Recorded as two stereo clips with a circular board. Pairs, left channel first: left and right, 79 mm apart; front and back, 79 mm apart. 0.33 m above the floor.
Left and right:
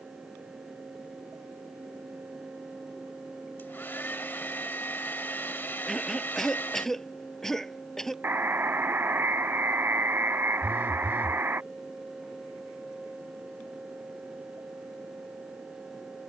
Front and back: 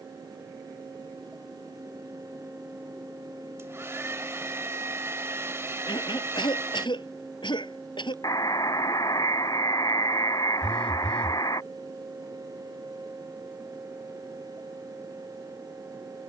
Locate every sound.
3.6 s a hair dryer: 140° left
5.9 s a cough: 5° left
8.2 s a buzzer: 30° right
10.6 s a phone buzzing: 60° right